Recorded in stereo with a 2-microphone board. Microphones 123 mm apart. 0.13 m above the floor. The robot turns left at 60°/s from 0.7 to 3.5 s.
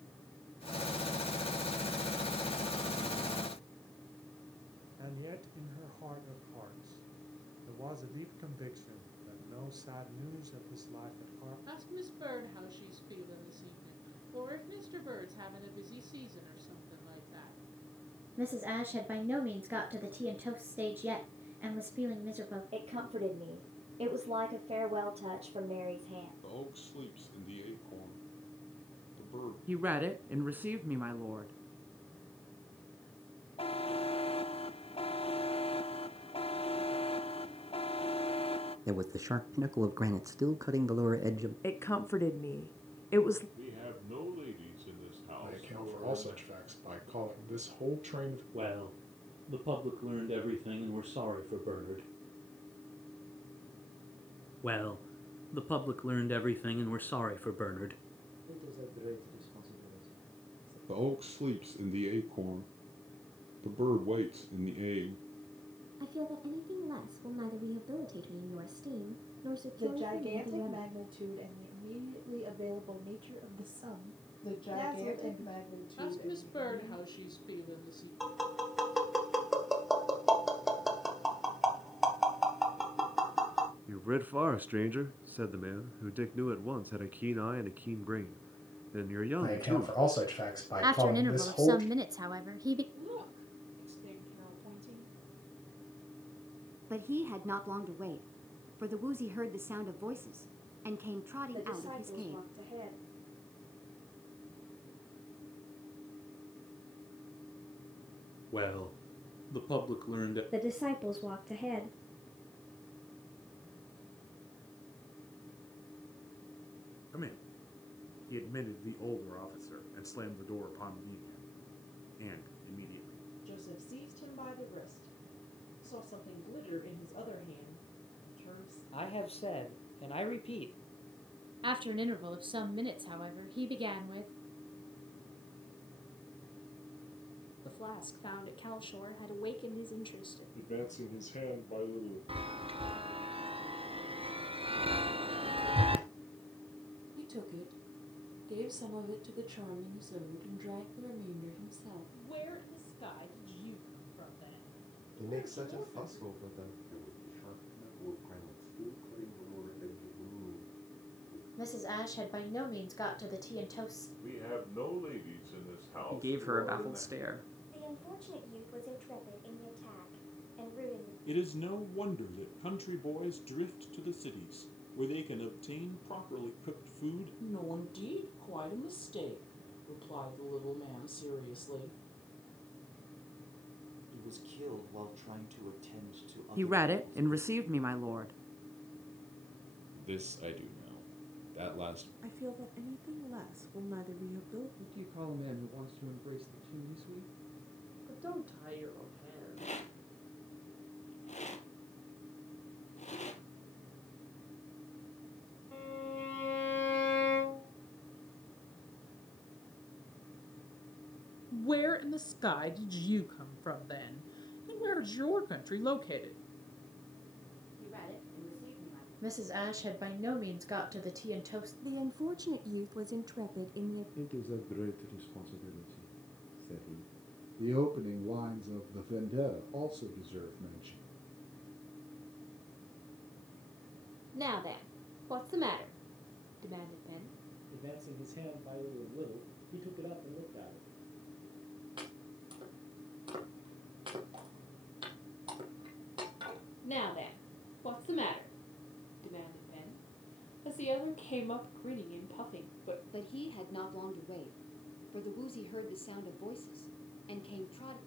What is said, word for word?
And yet in her heart of hearts, there was a deep conviction that no sad news of his life at heart. Ask Miss Bird how she's feeling this evening, or if Mister Bird's having a busy season or something like that. Missus Ashe had by no means got to the tea and toast stage yet, and was feeling miserable. It comforted me. It was like a farewell touch from Mary's hand. The oak sleeps in the acorn. The bird. He read it and received me, my lord. There was the sharp pinnacle of granite still cutting the lower edge of... It comforted me. It was... We have no ladies in this house. I account for all such facts by calling this whole train of... Well, the public learned everything and we're sorry for Bernard. Well, the public learned everything and we're sorry for Bernard. It is a great responsibility. The oak sleeps in the acorn. The bird waits in the egg. I feel that anything less will neither rehabilitate me in your esteem, nor secure the gigantic magnitude and the immediately available nature of the sun. The gigantic magnitude. Ask Miss Bird how she's feeling this evening. You've read far, stranger, said the man, who Dick knew at once had a keen eye and a keen brain. And you're young, I account too. For all such facts by After an interval of some minutes, however, he be- Look, exclaimed Carol, pointing. But he had not long to wait, for the woozy heard the sound of voices, and came trotting the out of his cave. Ahead. Well, the public learned it. The disciples walked ahead. Come in. He admitted the older officer and slammed the door upon leaving him. And immediately Joseph seized him by the wrist, saw something glitter in his other hand, turned... I have said, and I repeat. After an interval of some minutes, however, he began with... The flask found at Calshore had awakened his interest. Advancing his hand by little. He took it, gave some of it to the charming Isolde, and drank the remainder himself. Where in the sky did you come from, then? You make such a fuss over them. There was the sharp pinnacle of granite still cutting the lower edge of the moon. Missus Ashe had by no means got to the tea and toast. We have no ladies in this house. He gave her a baffled stare. The unfortunate youth was intrepid in the attack, and ruined the... It is no wonder that country boys drift to the cities, where they can obtain properly cooked food. No, indeed, quite a mistake, replied the little man seriously. He was killed while trying to attend to other... He read it and received me, my lord. This I do know. That last... I feel that anything less will neither rehabilitate... What do you call a man who wants to embrace the chimney sweep? But don't tie your own hair. Where in the sky did you come from, then? And where is your country located? He read it and received me. Missus Ashe had by no means got to the tea and toast. The unfortunate youth was intrepid in the... It is a great responsibility, said he. The opening lines of the Vendetta also deserve mention. Now then, what's the matter? Demanded Ben. Advancing his hand by little and little, he took it up and looked at it. Now then, what's the matter? Demanded Ben, as the other came up grinning and puffing, but... But he had not long to wait, for the woozy heard the sound of voices, and came trotting...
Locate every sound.
5.0 s a man speaking: 35° right (ahead or behind), 2.5 m
11.7 s a woman speaking: 35° right (ahead or behind), 2.5 m
18.4 s a woman speaking: 15° right (ahead or behind), 2.5 m
22.7 s a woman speaking: 50° right (ahead or behind), 3.5 m
26.4 s a man speaking: 55° left (ahead or behind), 3.5 m
29.7 s a woman speaking: 15° right (ahead or behind), 1.2 m
33.6 s a buzzer: 50° left (ahead or behind), 0.5 m
38.9 s a man speaking: 25° right (ahead or behind), 1.5 m
41.6 s a woman speaking: 20° left (ahead or behind), 1.3 m
43.6 s a man speaking: 65° right (ahead or behind), 4 m
45.4 s a man speaking: 70° right (ahead or behind), 3.5 m
48.5 s a man speaking: 55° right (ahead or behind), 2.5 m
54.6 s a man speaking: 15° left (ahead or behind), 1.3 m
58.5 s a man speaking: 45° right (ahead or behind), 6 m
60.9 s a man speaking: 55° right (ahead or behind), 1.8 m
66.0 s a woman speaking: 35° right (ahead or behind), 1.9 m
69.8 s a woman speaking: 40° right (ahead or behind), 7 m
74.4 s a woman speaking: 40° left (ahead or behind), 6 m
76.0 s a woman speaking: 35° left (ahead or behind), 3 m
78.2 s tapping: centre (ahead or behind), 2.5 m
83.9 s a man speaking: 15° right (ahead or behind), 1.1 m
89.4 s a man speaking: 30° left (ahead or behind), 7 m
90.8 s a woman speaking: 30° right (ahead or behind), 1.4 m
92.9 s a woman speaking: 55° right (ahead or behind), 4 m
96.9 s a woman speaking: 20° right (ahead or behind), 1.1 m
101.5 s a woman speaking: 40° right (ahead or behind), 7 m
108.5 s a man speaking: 35° left (ahead or behind), 2.5 m
110.5 s a woman speaking: 5° right (ahead or behind), 2 m
117.1 s a man speaking: 25° left (ahead or behind), 1.4 m
123.5 s a woman speaking: 75° left (ahead or behind), 5.5 m
128.9 s a man speaking: 50° left (ahead or behind), 2.5 m
131.6 s a woman speaking: 40° right (ahead or behind), 2.5 m
137.7 s a woman speaking: 40° left (ahead or behind), 2 m
140.6 s a man speaking: 75° left (ahead or behind), 5.5 m
142.3 s a chime: 50° right (ahead or behind), 1.3 m
147.2 s a woman speaking: 35° right (ahead or behind), 6 m
152.1 s a woman speaking: 45° left (ahead or behind), 3.5 m
155.2 s a man speaking: 30° right (ahead or behind), 6 m
156.9 s a man speaking: 20° left (ahead or behind), 9 m
161.6 s a woman speaking: 30° left (ahead or behind), 5 m
164.2 s a man speaking: 20° left (ahead or behind), 8.5 m
166.1 s a man speaking: 25° right (ahead or behind), 1.5 m
167.7 s a woman speaking: 5° left (ahead or behind), 8 m
171.3 s a man speaking: 55° left (ahead or behind), 3 m
177.4 s a woman speaking: 45° left (ahead or behind), 5 m
184.1 s a man speaking: 65° right (ahead or behind), 5 m
186.6 s a woman speaking: 20° right (ahead or behind), 1.1 m
189.9 s a man speaking: 60° right (ahead or behind), 3 m
192.2 s a woman speaking: 20° right (ahead or behind), 1.6 m
194.8 s a man speaking: 50° right (ahead or behind), 2.5 m
198.1 s a woman speaking: 15° right (ahead or behind), 5 m
199.6 s a rattle: 70° left (ahead or behind), 1.9 m
205.7 s a violin: 10° left (ahead or behind), 7 m
211.5 s a woman speaking: 35° left (ahead or behind), 1.4 m
217.8 s a woman speaking: 20° left (ahead or behind), 6 m
219.2 s a woman speaking: 25° right (ahead or behind), 3 m
221.8 s a woman speaking: 30° right (ahead or behind), 1.3 m
224.2 s a man speaking: 15° left (ahead or behind), 2.5 m
227.6 s a man speaking: 40° right (ahead or behind), 2 m
234.3 s a woman speaking: 30° right (ahead or behind), 3.5 m
237.7 s a man speaking: 30° right (ahead or behind), 3 m
242.0 s chopping: 40° right (ahead or behind), 5.5 m
246.8 s a woman speaking: 75° left (ahead or behind), 5 m
253.1 s a woman speaking: 45° left (ahead or behind), 3 m